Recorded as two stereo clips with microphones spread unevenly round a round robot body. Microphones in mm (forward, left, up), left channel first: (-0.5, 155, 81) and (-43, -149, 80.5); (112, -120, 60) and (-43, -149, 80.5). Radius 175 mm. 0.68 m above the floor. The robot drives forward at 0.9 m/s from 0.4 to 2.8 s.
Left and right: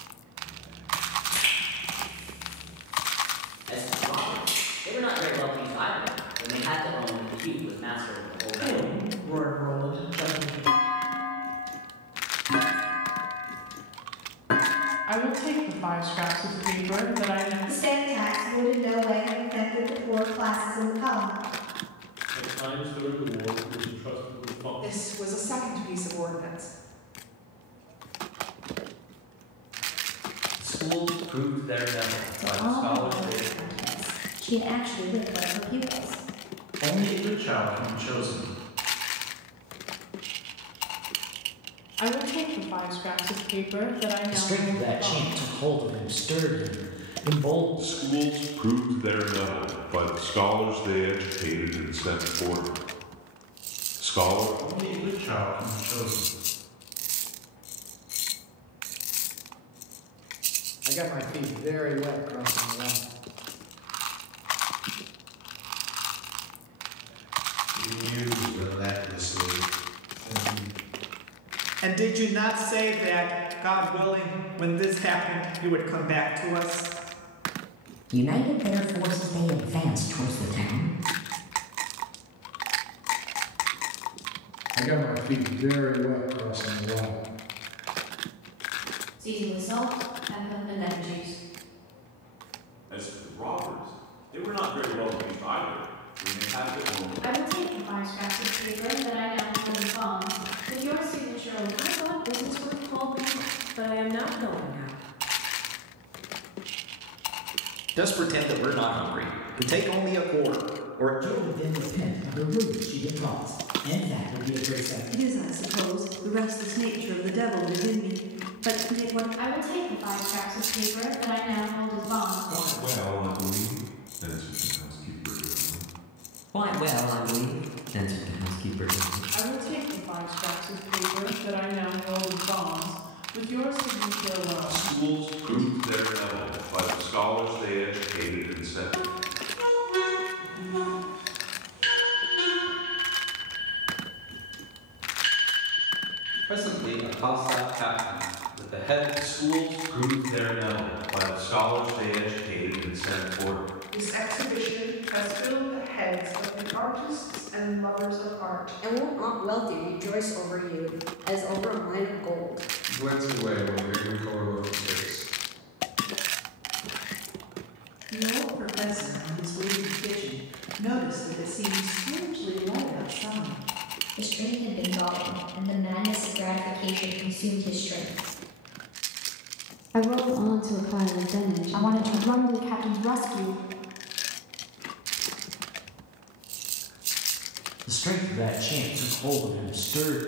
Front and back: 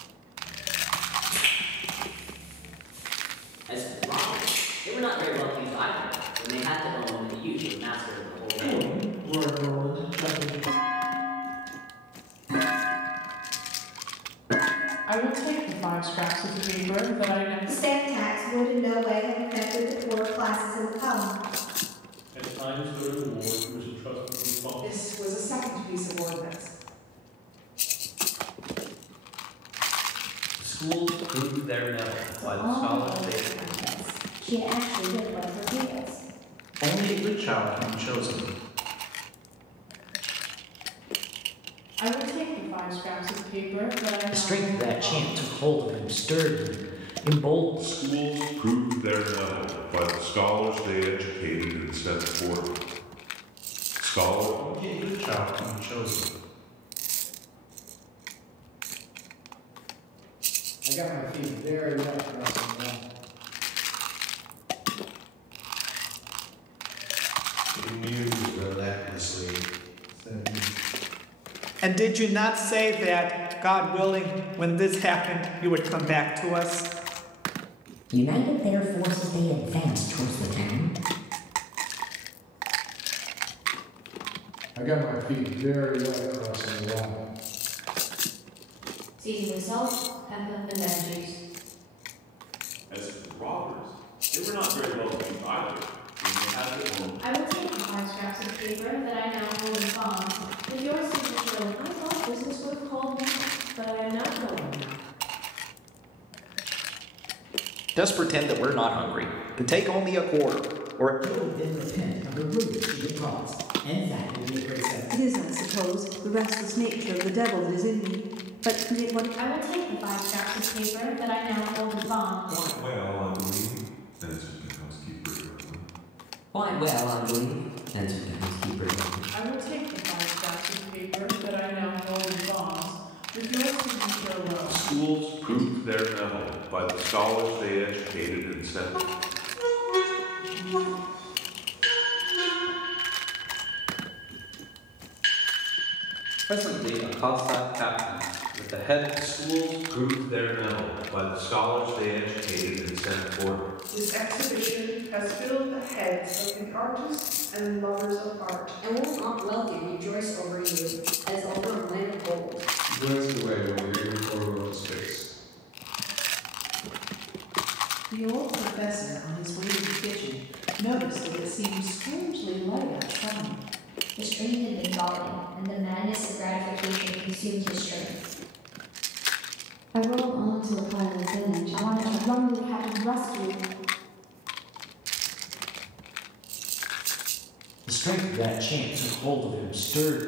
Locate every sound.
0.9 s a pop: 145° right, 1.1 m; by 4.7 s 165° right, 2.5 m
3.7 s a man speaking: 115° right, 2.0 m
8.6 s a woman speaking: 160° left, 1.6 m
10.7 s a clunk: 130° left, 0.6 m
15.1 s a woman speaking: 15° right, 0.8 m
17.7 s a woman speaking: 50° right, 1.6 m
22.3 s a man speaking: 155° right, 1.8 m
24.8 s a woman speaking: 170° left, 1.2 m
30.6 s a man speaking: 30° right, 0.8 m
32.4 s a woman speaking: 105° left, 0.7 m
36.8 s a man speaking: 75° right, 1.1 m
42.0 s a woman speaking: 145° left, 0.6 m
44.3 s a man speaking: 45° right, 0.7 m
47.8 s a man speaking: 165° right, 0.7 m
54.6 s a man speaking: 70° right, 1.4 m
60.9 s a man speaking: 175° left, 0.8 m
67.7 s a man speaking: 130° right, 1.9 m
71.8 s a woman speaking: 75° right, 0.6 m
78.1 s a man speaking: 5° right, 0.7 m
84.8 s a man speaking: 100° left, 0.9 m
89.2 s a woman speaking: 135° right, 1.5 m
92.9 s a man speaking: 170° right, 1.3 m
97.2 s a woman speaking: 170° right, 1.9 m
101.8 s a woman speaking: 125° left, 0.8 m
108.0 s a man speaking: 75° right, 0.6 m
111.2 s a man speaking: 50° left, 1.0 m
115.1 s a woman speaking: 95° right, 0.5 m
119.4 s a woman speaking: 85° right, 1.8 m
122.5 s a man speaking: 40° left, 1.0 m
126.5 s a man speaking: 25° left, 0.6 m
129.3 s a woman speaking: 155° right, 1.0 m
134.7 s a man speaking: 85° right, 1.0 m
138.9 s a squeak: 60° right, 1.2 m
141.8 s an alarm: 165° right, 1.1 m
146.5 s a man speaking: 90° right, 1.3 m
149.2 s a man speaking: 110° right, 1.9 m
153.9 s a woman speaking: 135° right, 2.0 m
158.8 s a woman speaking: 150° left, 0.7 m
162.9 s a man speaking: 170° left, 1.6 m
168.1 s a woman speaking: 40° right, 1.1 m
174.2 s a woman speaking: 110° left, 1.7 m
179.9 s a woman speaking: 155° left, 0.5 m
181.7 s a woman speaking: 80° left, 0.7 m
187.9 s a man speaking: 10° left, 0.7 m